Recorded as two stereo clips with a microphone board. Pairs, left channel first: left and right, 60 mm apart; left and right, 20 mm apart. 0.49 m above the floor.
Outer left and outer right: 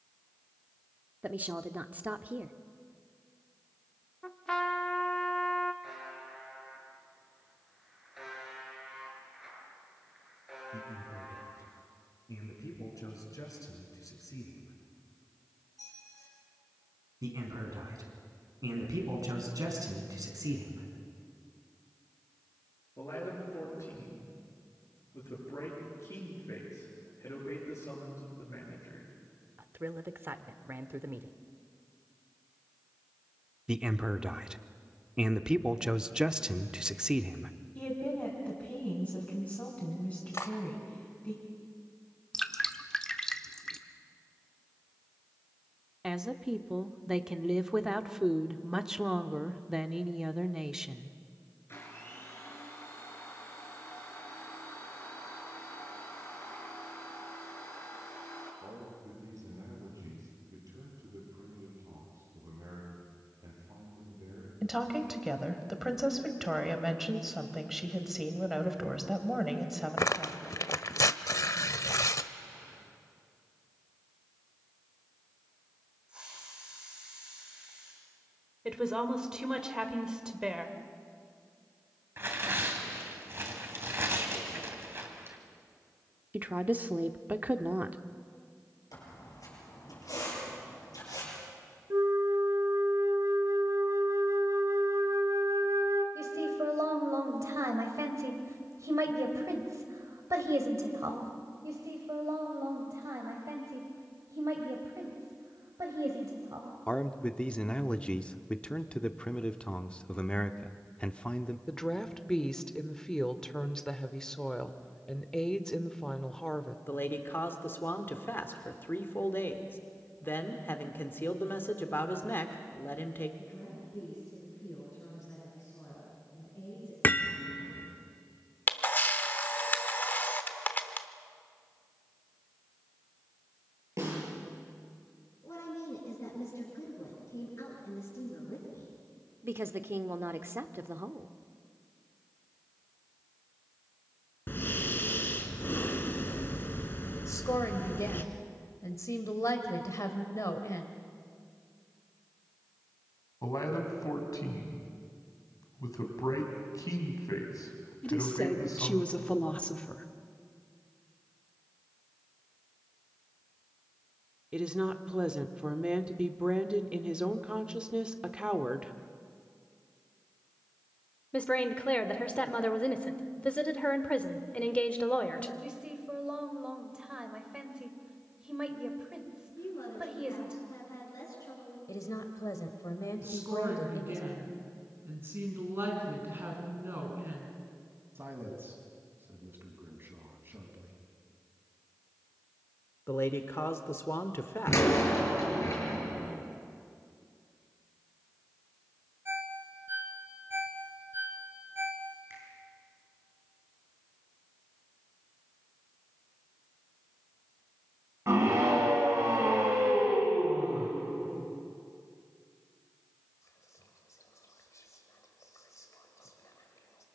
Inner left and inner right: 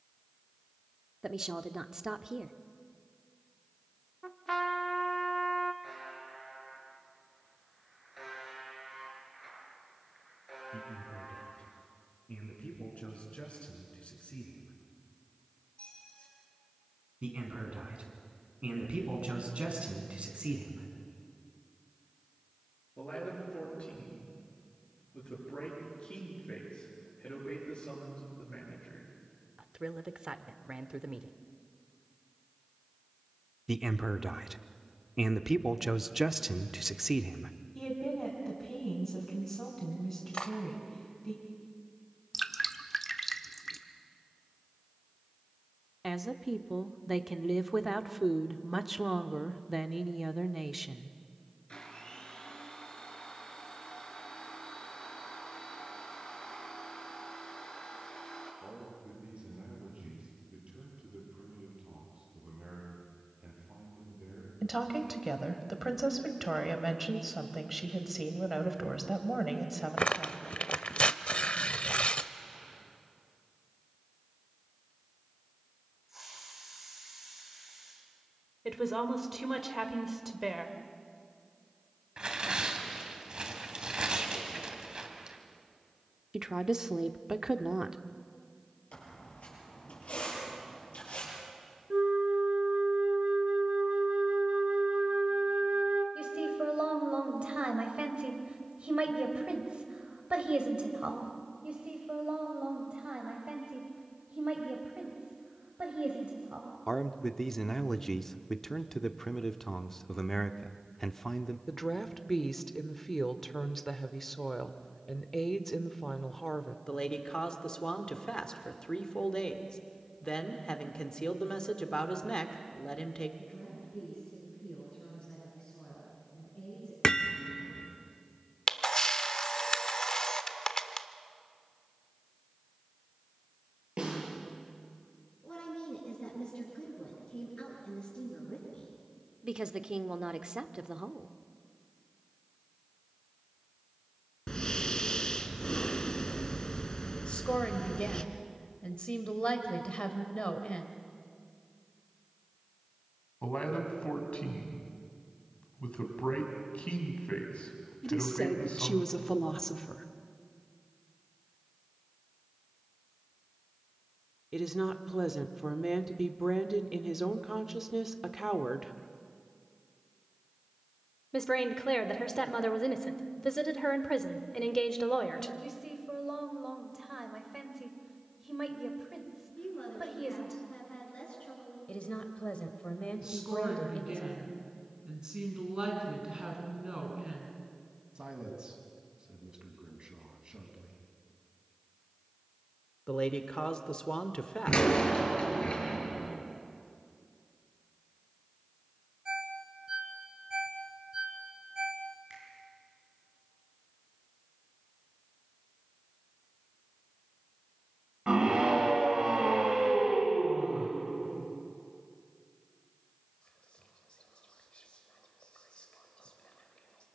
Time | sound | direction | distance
1.2 | a woman speaking | 25° right (ahead or behind) | 0.8 m
4.2 | a trumpet | 10° left (ahead or behind) | 1.3 m
5.8 | a buzzer | 5° right (ahead or behind) | 5.5 m
10.7 | a man speaking | 70° left (ahead or behind) | 5 m
15.8 | a squeak | 75° left (ahead or behind) | 8 m
17.2 | a man speaking | 75° right (ahead or behind) | 4.5 m
23.0 | a man speaking | 55° left (ahead or behind) | 9 m
29.6 | a man speaking | 40° right (ahead or behind) | 1.0 m
33.7 | a man speaking | 15° right (ahead or behind) | 0.8 m
37.8 | a woman speaking | 30° left (ahead or behind) | 3.5 m
40.3 | cutlery clinking | 50° left (ahead or behind) | 1.3 m
42.3 | dripping | 10° left (ahead or behind) | 1.2 m
46.0 | a woman speaking | 10° right (ahead or behind) | 0.9 m
51.7 | a blender | 45° left (ahead or behind) | 4.5 m
58.6 | a man speaking | 70° right (ahead or behind) | 9 m
64.6 | a woman speaking | 5° right (ahead or behind) | 2 m
70.0 | tearing paper | 65° left (ahead or behind) | 0.6 m
76.1 | a hiss | 15° right (ahead or behind) | 6.5 m
78.7 | a woman speaking | 10° right (ahead or behind) | 2.0 m
82.2 | tearing paper | 45° right (ahead or behind) | 2.5 m
86.3 | a woman speaking | 30° right (ahead or behind) | 0.8 m
88.9 | a squeak | 75° left (ahead or behind) | 7.5 m
91.9 | a flute | 60° right (ahead or behind) | 1.6 m
96.2 | a woman speaking | 60° right (ahead or behind) | 2.5 m
101.6 | a woman speaking | 65° right (ahead or behind) | 2 m
106.9 | a man speaking | 20° left (ahead or behind) | 0.8 m
111.7 | a woman speaking | 10° left (ahead or behind) | 1.1 m
116.9 | a man speaking | 40° left (ahead or behind) | 1.6 m
123.4 | a woman speaking | 40° left (ahead or behind) | 8 m
127.0 | hammering | 30° left (ahead or behind) | 1.2 m
128.7 | a camera shutter | 30° left (ahead or behind) | 1.0 m
134.0 | a snare drum | 55° right (ahead or behind) | 9.5 m
135.4 | a woman speaking | 60° left (ahead or behind) | 6 m
139.4 | a woman speaking | 40° right (ahead or behind) | 0.9 m
144.5 | breathing | 35° left (ahead or behind) | 1.1 m
147.2 | a woman speaking | 60° left (ahead or behind) | 1.7 m
153.4 | a man speaking | 75° left (ahead or behind) | 3.5 m
158.0 | a woman speaking | 20° left (ahead or behind) | 1.1 m
164.5 | a woman speaking | 15° right (ahead or behind) | 1.1 m
171.3 | a woman speaking | 25° left (ahead or behind) | 1.4 m
175.6 | a woman speaking | 15° right (ahead or behind) | 2.5 m
179.6 | a woman speaking | 70° left (ahead or behind) | 7.5 m
181.9 | a woman speaking | 65° left (ahead or behind) | 1.7 m
183.2 | a woman speaking | 40° right (ahead or behind) | 5.5 m
188.2 | a man speaking | 40° right (ahead or behind) | 4 m
193.1 | a man speaking | 45° left (ahead or behind) | 1.1 m
194.7 | a door slam | 50° left (ahead or behind) | 5 m
199.2 | a ringtone | 40° right (ahead or behind) | 4.5 m
202.3 | a finger snap | 40° right (ahead or behind) | 7 m
208.3 | a scream | 50° right (ahead or behind) | 2.5 m
213.4 | whispering | 60° left (ahead or behind) | 2.5 m